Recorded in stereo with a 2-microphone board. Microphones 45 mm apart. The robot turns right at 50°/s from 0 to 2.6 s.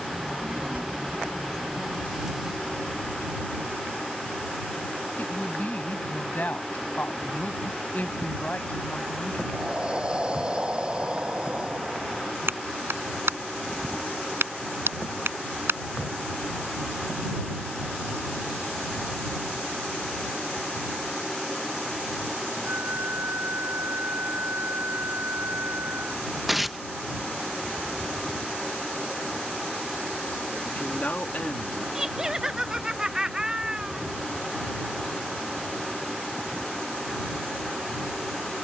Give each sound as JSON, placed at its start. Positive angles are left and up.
{"t": 0.1, "sound": "a child speaking", "azimuth_deg": -175}
{"t": 5.2, "sound": "a woman speaking", "side_deg": 35}
{"t": 9.5, "sound": "breathing", "side_deg": -20}
{"t": 12.5, "sound": "a clap", "side_deg": -55}
{"t": 22.6, "sound": "a flute", "side_deg": -55}
{"t": 26.5, "sound": "tearing paper", "side_deg": -5}
{"t": 30.6, "sound": "a man speaking", "side_deg": 35}
{"t": 31.9, "sound": "laughter", "side_deg": -15}